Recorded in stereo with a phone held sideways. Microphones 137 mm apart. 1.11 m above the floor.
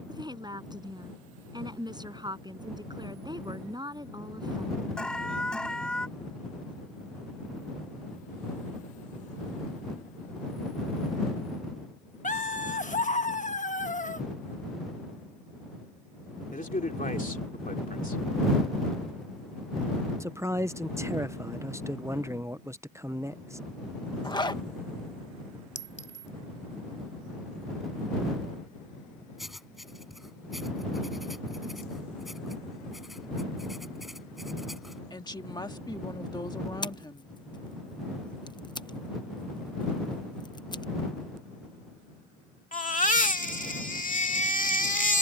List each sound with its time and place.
0.1 s a woman speaking: 30° right (ahead or behind)
5.0 s an alarm: 5° left (ahead or behind)
12.2 s laughter: 65° left (ahead or behind)
16.5 s a man speaking: 85° left
20.2 s a man speaking: 20° right (ahead or behind)
24.2 s a zipper: 30° left (ahead or behind)
25.8 s a clink: 65° left (ahead or behind)
29.4 s writing: centre (ahead or behind)
35.1 s a woman speaking: 30° left (ahead or behind)
36.8 s scissors: 35° left (ahead or behind)
42.7 s a baby crying: 75° left (ahead or behind)